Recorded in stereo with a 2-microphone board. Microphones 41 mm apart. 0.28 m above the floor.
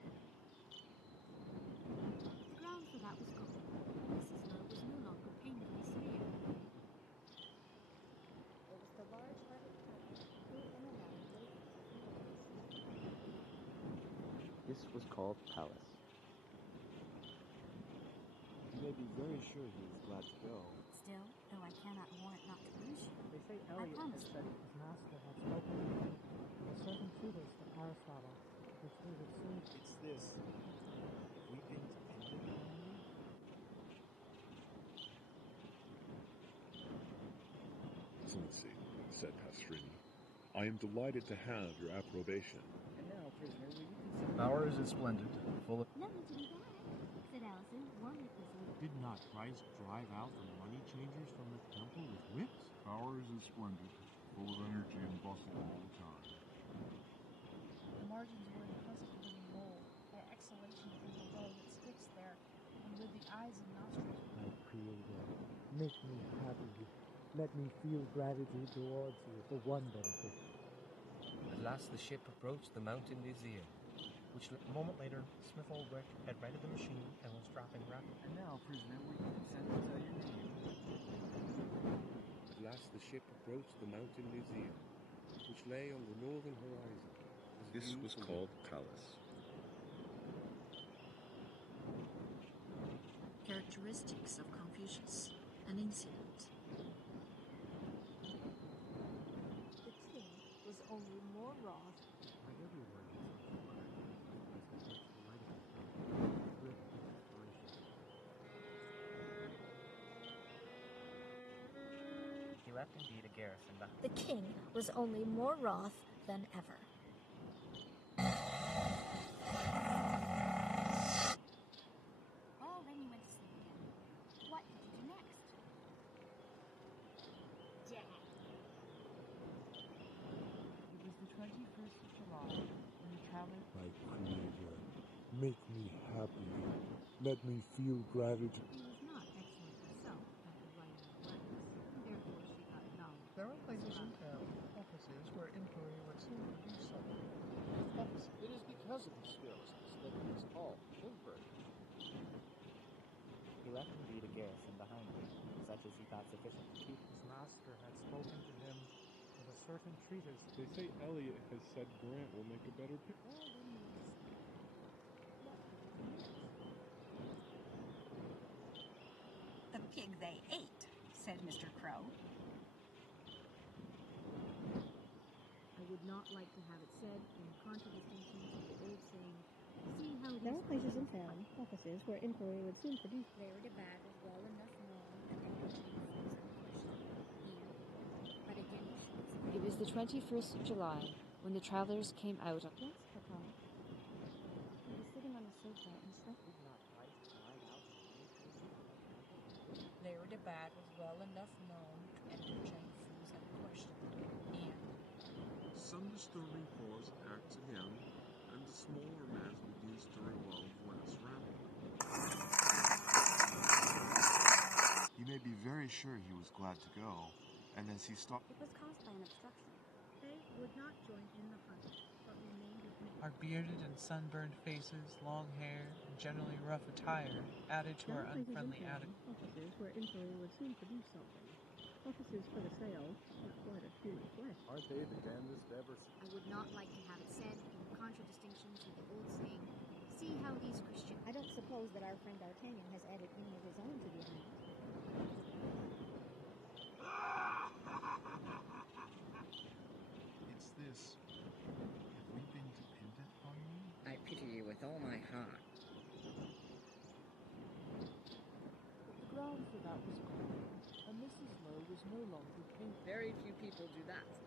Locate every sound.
2.4 s a woman speaking: 15° left (ahead or behind)
8.7 s a woman speaking: 50° left (ahead or behind)
14.7 s a man speaking: 5° left (ahead or behind)
18.7 s a man speaking: 60° left (ahead or behind)
20.9 s a woman speaking: 55° left (ahead or behind)
23.3 s a man speaking: 80° left
24.6 s a man speaking: 65° left (ahead or behind)
29.7 s a man speaking: 75° left (ahead or behind)
38.3 s a man speaking: 45° left (ahead or behind)
43.0 s a man speaking: 15° left (ahead or behind)
44.4 s a man speaking: 20° right (ahead or behind)
46.0 s a woman speaking: 20° left (ahead or behind)
48.8 s a man speaking: 15° right (ahead or behind)
52.9 s a man speaking: 40° right (ahead or behind)
58.0 s a woman speaking: 25° right (ahead or behind)
64.3 s a man speaking: 70° left (ahead or behind)
70.0 s a bell: 70° left (ahead or behind)
71.5 s a man speaking: 10° right (ahead or behind)
74.7 s a man speaking: 20° left (ahead or behind)
78.2 s a man speaking: 50° left (ahead or behind)
82.5 s a man speaking: 5° left (ahead or behind)
87.7 s a man speaking: 5° left (ahead or behind)
93.5 s a woman speaking: centre (ahead or behind)
99.8 s a woman speaking: 85° left
102.4 s a man speaking: 65° left (ahead or behind)
108.4 s a violin: 40° left (ahead or behind)
112.7 s a man speaking: 25° left (ahead or behind)
114.0 s a woman speaking: 15° left (ahead or behind)
118.2 s snoring: 20° right (ahead or behind)
122.6 s a woman speaking: 40° left (ahead or behind)
127.9 s a woman speaking: 5° right (ahead or behind)
130.9 s a woman speaking: 45° left (ahead or behind)
133.7 s a man speaking: 75° left (ahead or behind)
138.7 s a woman speaking: 50° left (ahead or behind)
143.4 s a woman speaking: 20° right (ahead or behind)
148.4 s a man speaking: 40° left (ahead or behind)
153.7 s a man speaking: 75° left (ahead or behind)
157.1 s a man speaking: 50° left (ahead or behind)
160.6 s a man speaking: centre (ahead or behind)
163.2 s a woman speaking: 80° left
169.7 s a woman speaking: 20° right (ahead or behind)
175.8 s a woman speaking: 60° left (ahead or behind)
180.4 s a woman speaking: 60° left (ahead or behind)
183.4 s a woman speaking: 55° left (ahead or behind)
189.5 s a woman speaking: 5° left (ahead or behind)
192.8 s a woman speaking: 75° left (ahead or behind)
196.4 s a man speaking: 75° left (ahead or behind)
200.0 s a woman speaking: 10° left (ahead or behind)
205.8 s a man speaking: 15° right (ahead or behind)
212.0 s a dropped coin: 65° left (ahead or behind)
215.2 s a man speaking: 25° right (ahead or behind)
218.5 s a woman speaking: 25° left (ahead or behind)
220.2 s a woman speaking: 25° left (ahead or behind)
223.2 s a woman speaking: 20° left (ahead or behind)
228.1 s a woman speaking: 30° left (ahead or behind)
234.7 s a man speaking: 75° left (ahead or behind)
236.2 s a woman speaking: 10° right (ahead or behind)
241.2 s a woman speaking: 80° left
247.0 s laughter: 15° right (ahead or behind)
250.5 s a man speaking: centre (ahead or behind)
254.1 s a man speaking: centre (ahead or behind)
259.1 s a woman speaking: 40° left (ahead or behind)
263.1 s a woman speaking: centre (ahead or behind)